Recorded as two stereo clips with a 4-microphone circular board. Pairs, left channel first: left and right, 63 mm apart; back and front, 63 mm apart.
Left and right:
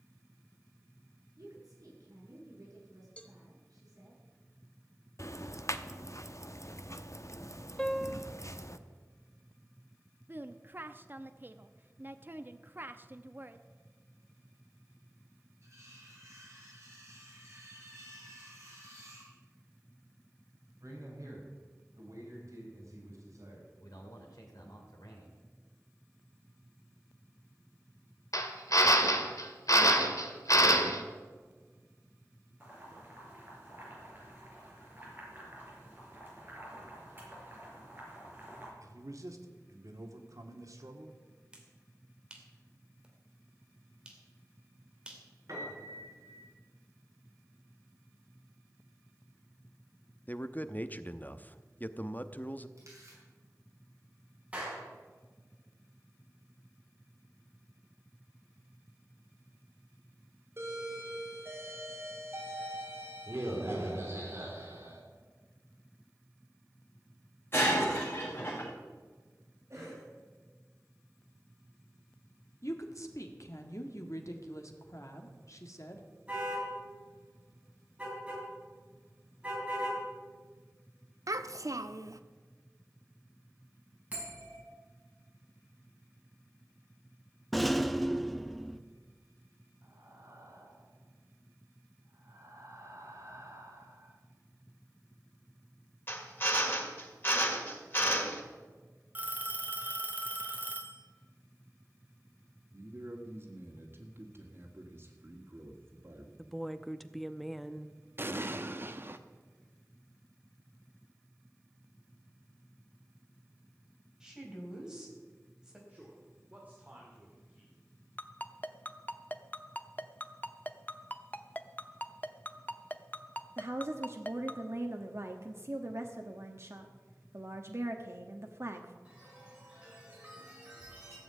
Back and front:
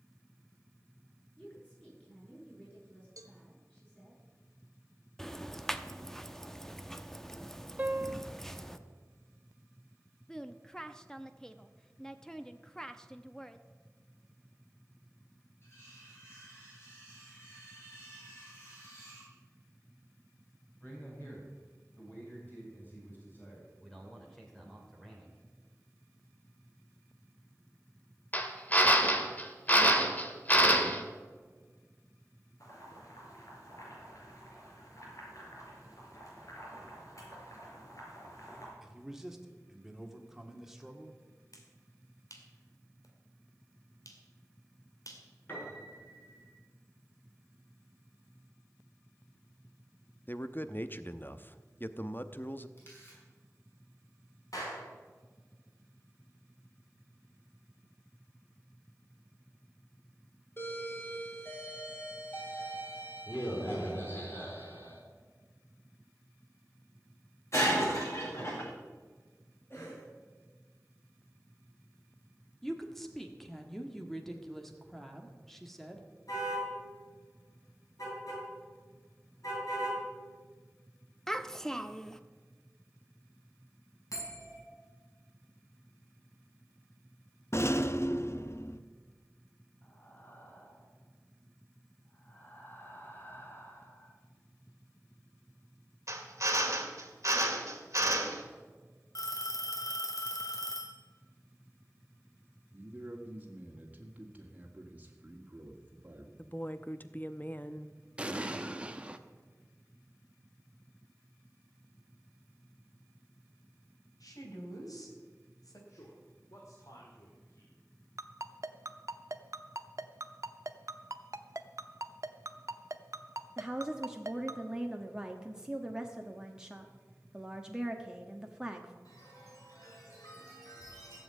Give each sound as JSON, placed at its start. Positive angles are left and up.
{"t": 1.4, "sound": "a woman speaking", "azimuth_deg": -110, "distance_m": 8.0}
{"t": 3.2, "sound": "a cowbell", "azimuth_deg": 20, "distance_m": 1.1}
{"t": 5.2, "sound": "ticking", "azimuth_deg": 100, "distance_m": 0.7}
{"t": 7.8, "sound": "a piano", "azimuth_deg": 25, "distance_m": 0.8}
{"t": 10.3, "sound": "a woman speaking", "azimuth_deg": -105, "distance_m": 0.6}
{"t": 15.6, "sound": "cutlery clinking", "azimuth_deg": -135, "distance_m": 6.0}
{"t": 20.8, "sound": "a man speaking", "azimuth_deg": -120, "distance_m": 4.0}
{"t": 23.8, "sound": "a man speaking", "azimuth_deg": 100, "distance_m": 2.5}
{"t": 28.3, "sound": "a drill", "azimuth_deg": 120, "distance_m": 1.5}
{"t": 32.6, "sound": "boiling", "azimuth_deg": -145, "distance_m": 5.0}
{"t": 38.8, "sound": "a man speaking", "azimuth_deg": -80, "distance_m": 1.7}
{"t": 41.5, "sound": "a finger snap", "azimuth_deg": -165, "distance_m": 2.5}
{"t": 45.5, "sound": "a piano", "azimuth_deg": -125, "distance_m": 5.0}
{"t": 50.3, "sound": "a man speaking", "azimuth_deg": 140, "distance_m": 0.7}
{"t": 52.8, "sound": "a camera shutter", "azimuth_deg": -130, "distance_m": 6.0}
{"t": 54.5, "sound": "a clap", "azimuth_deg": -155, "distance_m": 5.5}
{"t": 60.6, "sound": "a doorbell", "azimuth_deg": -130, "distance_m": 3.0}
{"t": 67.5, "sound": "breaking glass", "azimuth_deg": 140, "distance_m": 4.5}
{"t": 69.7, "sound": "a cough", "azimuth_deg": -130, "distance_m": 3.0}
{"t": 72.6, "sound": "a woman speaking", "azimuth_deg": 95, "distance_m": 1.7}
{"t": 76.3, "sound": "a car horn", "azimuth_deg": -160, "distance_m": 6.5}
{"t": 81.3, "sound": "a child speaking", "azimuth_deg": -100, "distance_m": 0.8}
{"t": 84.1, "sound": "a bell", "azimuth_deg": -155, "distance_m": 6.0}
{"t": 87.5, "sound": "a rattle", "azimuth_deg": 180, "distance_m": 0.6}
{"t": 89.8, "sound": "breathing", "azimuth_deg": -120, "distance_m": 3.0}
{"t": 96.1, "sound": "a drill", "azimuth_deg": 35, "distance_m": 2.0}
{"t": 99.2, "sound": "a phone ringing", "azimuth_deg": -155, "distance_m": 1.7}
{"t": 102.7, "sound": "a man speaking", "azimuth_deg": -55, "distance_m": 1.9}
{"t": 106.4, "sound": "a woman speaking", "azimuth_deg": 175, "distance_m": 0.6}
{"t": 108.2, "sound": "an explosion", "azimuth_deg": -60, "distance_m": 0.8}
{"t": 114.2, "sound": "a woman speaking", "azimuth_deg": -170, "distance_m": 3.0}
{"t": 115.9, "sound": "a man speaking", "azimuth_deg": -155, "distance_m": 2.5}
{"t": 118.2, "sound": "a ringtone", "azimuth_deg": 30, "distance_m": 0.7}
{"t": 123.6, "sound": "a woman speaking", "azimuth_deg": -75, "distance_m": 1.0}
{"t": 129.1, "sound": "a chime", "azimuth_deg": -160, "distance_m": 6.5}